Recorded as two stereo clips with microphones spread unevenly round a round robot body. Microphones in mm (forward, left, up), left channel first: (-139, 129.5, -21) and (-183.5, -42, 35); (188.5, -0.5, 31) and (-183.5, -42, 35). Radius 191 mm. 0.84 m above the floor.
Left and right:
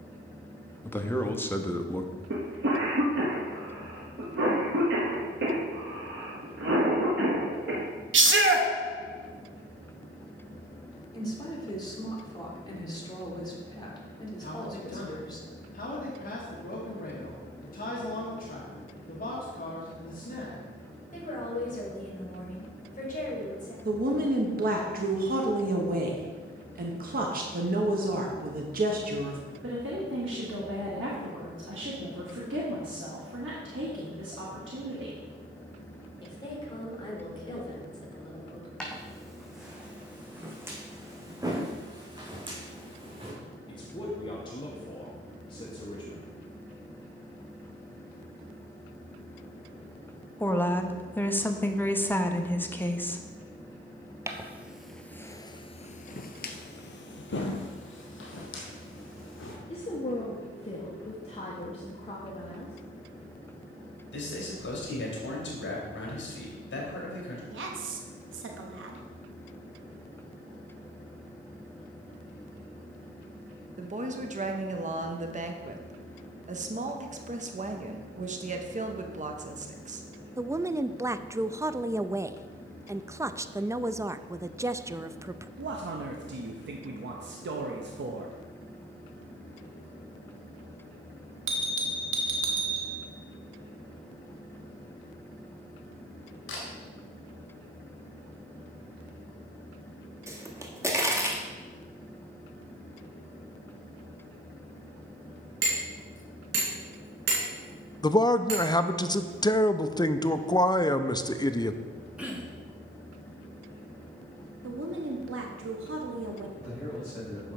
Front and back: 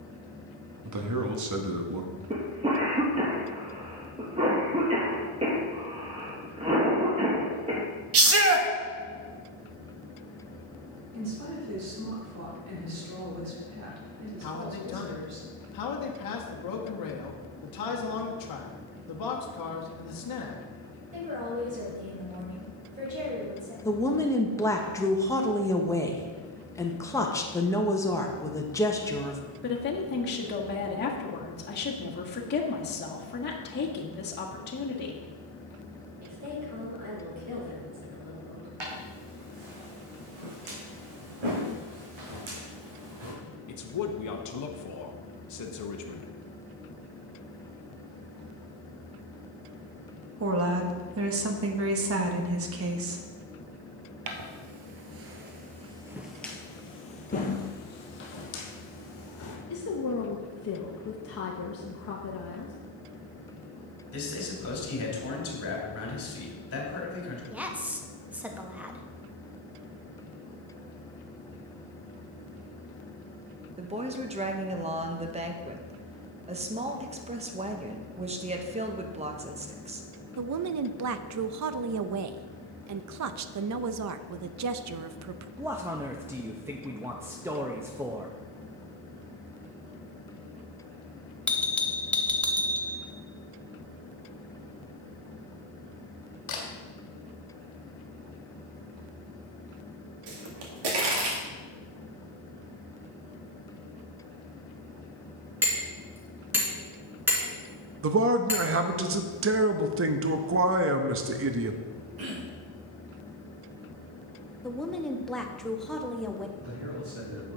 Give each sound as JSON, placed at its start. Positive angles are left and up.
{"t": 0.8, "sound": "a man speaking", "azimuth_deg": 145, "distance_m": 1.2}
{"t": 2.3, "sound": "a cough", "azimuth_deg": -105, "distance_m": 1.4}
{"t": 8.1, "sound": "a shout", "azimuth_deg": -120, "distance_m": 0.7}
{"t": 11.1, "sound": "a woman speaking", "azimuth_deg": 140, "distance_m": 3.0}
{"t": 14.4, "sound": "a man speaking", "azimuth_deg": 40, "distance_m": 1.2}
{"t": 21.1, "sound": "a woman speaking", "azimuth_deg": 115, "distance_m": 4.5}
{"t": 23.9, "sound": "a woman speaking", "azimuth_deg": -70, "distance_m": 1.0}
{"t": 29.6, "sound": "a woman speaking", "azimuth_deg": -55, "distance_m": 1.5}
{"t": 36.2, "sound": "a woman speaking", "azimuth_deg": 135, "distance_m": 3.5}
{"t": 38.8, "sound": "footsteps", "azimuth_deg": 165, "distance_m": 3.0}
{"t": 43.7, "sound": "a man speaking", "azimuth_deg": 30, "distance_m": 0.9}
{"t": 50.4, "sound": "a woman speaking", "azimuth_deg": 140, "distance_m": 1.1}
{"t": 54.3, "sound": "footsteps", "azimuth_deg": -155, "distance_m": 1.2}
{"t": 59.7, "sound": "a woman speaking", "azimuth_deg": 45, "distance_m": 1.0}
{"t": 64.1, "sound": "a man speaking", "azimuth_deg": 60, "distance_m": 3.0}
{"t": 67.5, "sound": "a woman speaking", "azimuth_deg": -85, "distance_m": 1.0}
{"t": 73.8, "sound": "a woman speaking", "azimuth_deg": -125, "distance_m": 0.9}
{"t": 80.4, "sound": "a woman speaking", "azimuth_deg": 165, "distance_m": 0.5}
{"t": 85.6, "sound": "a man speaking", "azimuth_deg": -90, "distance_m": 0.6}
{"t": 91.5, "sound": "a bell", "azimuth_deg": -80, "distance_m": 0.8}
{"t": 96.5, "sound": "a camera shutter", "azimuth_deg": 55, "distance_m": 2.0}
{"t": 100.3, "sound": "a pop", "azimuth_deg": 175, "distance_m": 1.9}
{"t": 105.6, "sound": "hammering", "azimuth_deg": -90, "distance_m": 3.0}
{"t": 108.0, "sound": "a man speaking", "azimuth_deg": 130, "distance_m": 0.6}
{"t": 112.2, "sound": "throat clearing", "azimuth_deg": 165, "distance_m": 1.8}
{"t": 114.6, "sound": "a woman speaking", "azimuth_deg": -80, "distance_m": 1.0}
{"t": 116.6, "sound": "a man speaking", "azimuth_deg": 140, "distance_m": 4.5}